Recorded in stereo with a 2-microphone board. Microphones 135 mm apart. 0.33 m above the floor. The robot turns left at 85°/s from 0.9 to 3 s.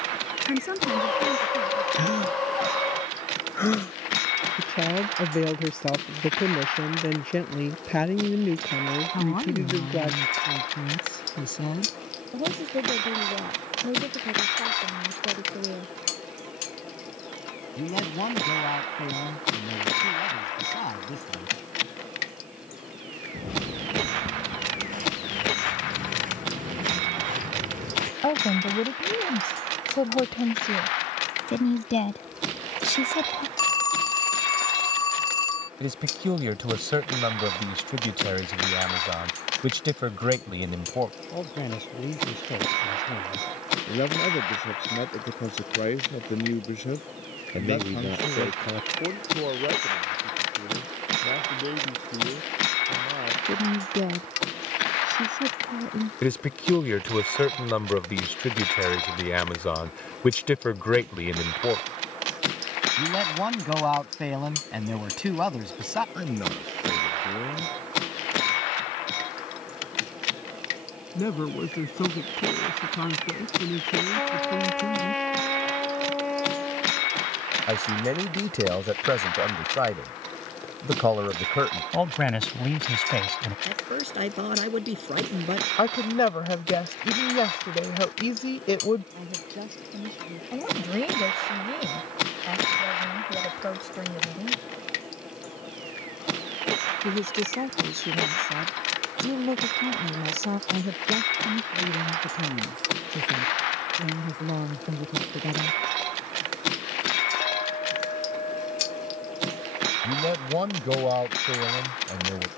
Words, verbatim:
And sometimes the child availed herself of the permission, then gently patting the newcomer, repeated her gladness, he said. The horses did their duty well. No difficulty stopped them in their steady career. You let one go out failing, and there were two others besides this time. I wonder what it means, said Hortensia. Sydney's dead, she said. It is peculiar to a certain number of these tributaries of the Amazon, which differ greatly in importance. Pope Granus leaves his church in his home. Eleven other bishops met at the consecration of the new bishop. And may we not say, according to our reckoning, he concluded, Master Davies here, and I. Sydney's dead, she said quietly. It is peculiar to a certain number of these tributaries of the Amazon, which differ greatly in importance. You let one go out failing, and there were two others besides. I'm not afraid of Bill. Never was there so victorious a conflict in a chase between two. I see many details at present undecided. The color of the curtain. Aldgranus relieved his face. And at first I thought I would be frightened, but I could never have guessed, even yesterday, how easy it would. I had just finished reading. And what dream does she mean? Asked Gregory, who had approached during the reading. To his disciples she once said, "Do look upon me, my son. I have just finished reading the poem," she said, laying his long fingertips together. You let one go out failing, and there were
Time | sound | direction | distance
0.5 | a woman speaking | 160° right | ?
1.9 | a gasp | 65° right (ahead or behind) | ?
4.6 | a woman speaking | 5° left (ahead or behind) | ?
9.1 | a woman speaking | 40° left (ahead or behind) | ?
12.3 | a woman speaking | 60° right (ahead or behind) | ?
17.8 | a man speaking | 65° left (ahead or behind) | ?
23.3 | footsteps | 85° right | ?
28.2 | a woman speaking | 40° left (ahead or behind) | ?
31.5 | a woman speaking | 60° left (ahead or behind) | ?
33.6 | a phone ringing | 30° left (ahead or behind) | ?
35.8 | a man speaking | 40° right (ahead or behind) | ?
41.3 | a man speaking | 30° left (ahead or behind) | ?
43.9 | a man speaking | 60° left (ahead or behind) | ?
47.5 | a man speaking | 50° right (ahead or behind) | ?
49.0 | a man speaking | 65° right (ahead or behind) | ?
53.5 | a woman speaking | 70° right (ahead or behind) | ?
56.2 | a man speaking | 10° left (ahead or behind) | ?
63.0 | a man speaking | 10° right (ahead or behind) | ?
66.2 | a man speaking | centre (ahead or behind) | ?
71.2 | a man speaking | 25° left (ahead or behind) | ?
74.2 | a trumpet | centre (ahead or behind) | ?
77.7 | a man speaking | 25° right (ahead or behind) | ?
81.9 | a man speaking | 5° left (ahead or behind) | ?
83.7 | a man speaking | 55° right (ahead or behind) | ?
85.8 | a woman speaking | 40° left (ahead or behind) | ?
89.1 | a woman speaking | 85° right | ?
90.5 | a woman speaking | 5° left (ahead or behind) | ?
97.0 | a woman speaking | 50° right (ahead or behind) | ?
100.7 | a woman speaking | 80° right | ?
107.4 | a clink | 65° left (ahead or behind) | ?
110.0 | a man speaking | 45° right (ahead or behind) | ?